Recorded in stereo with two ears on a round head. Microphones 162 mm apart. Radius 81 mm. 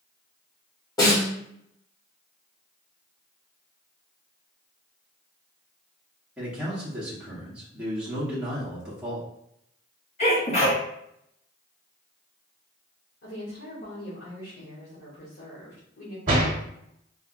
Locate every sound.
1.0 s a snare drum: 20° left (ahead or behind), 1.9 m
6.4 s a man speaking: 5° right (ahead or behind), 1.2 m
10.2 s a sneeze: 35° left (ahead or behind), 1.2 m
13.2 s a woman speaking: 70° left (ahead or behind), 1.6 m
16.3 s a door slam: 45° right (ahead or behind), 1.4 m